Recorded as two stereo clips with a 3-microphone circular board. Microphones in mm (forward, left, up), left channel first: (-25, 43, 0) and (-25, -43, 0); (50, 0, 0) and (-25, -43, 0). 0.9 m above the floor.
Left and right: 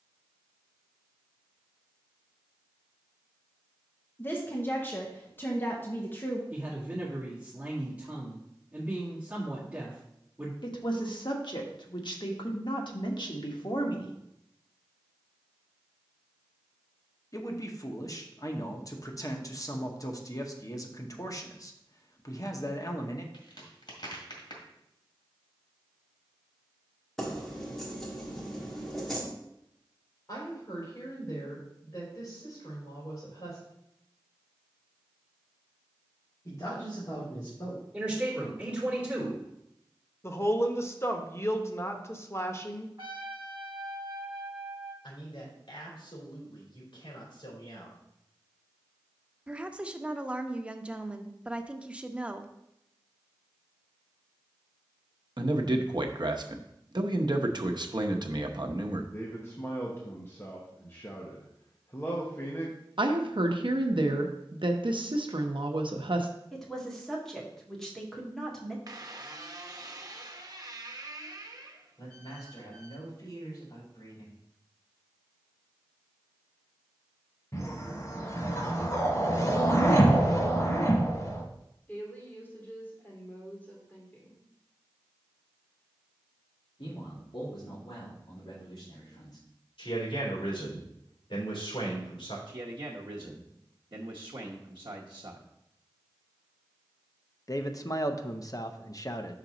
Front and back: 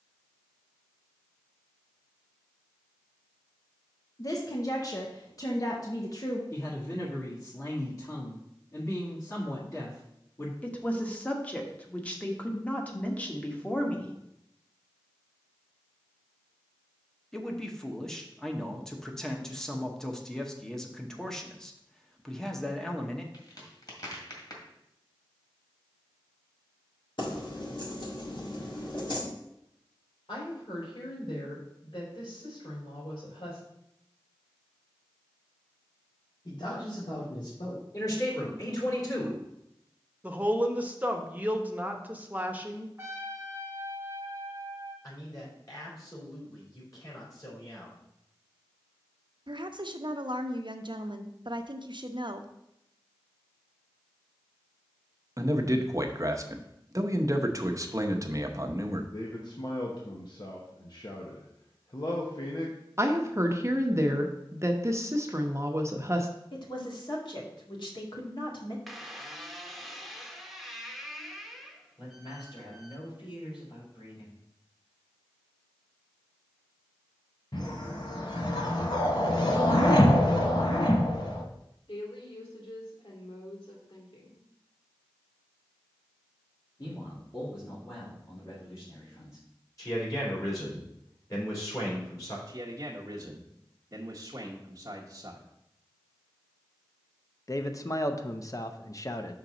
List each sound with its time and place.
4.2 s a woman speaking: 40° left, 0.9 m
6.5 s a man speaking: 15° right, 1.8 m
10.6 s a woman speaking: 100° left, 1.2 m
17.3 s a man speaking: 110° left, 0.9 m
23.3 s a crack: 65° left, 1.9 m
27.2 s keys jangling: 5° left, 1.7 m
30.3 s a woman speaking: 50° left, 4 m
36.5 s a man speaking: 40° left, 2 m
37.9 s a man speaking: 15° right, 2.5 m
40.2 s a woman speaking: 145° left, 0.9 m
43.0 s a trumpet: 95° right, 1.1 m
45.0 s a man speaking: 75° left, 3.5 m
49.5 s a woman speaking: 165° right, 0.7 m
55.4 s a man speaking: 105° right, 0.8 m
59.1 s a man speaking: 35° left, 1.0 m
63.0 s a woman speaking: 95° right, 0.8 m
66.5 s a woman speaking: 5° left, 1.8 m
68.9 s a squeak: 60° right, 0.7 m
72.0 s a man speaking: 50° left, 4 m
77.5 s a whoosh: 45° left, 1.5 m
81.9 s a woman speaking: 20° left, 2.5 m
86.8 s a man speaking: 70° left, 2.5 m
89.8 s a man speaking: 75° left, 3.5 m
92.5 s a man speaking: 105° right, 0.9 m
97.5 s a man speaking: 65° left, 0.6 m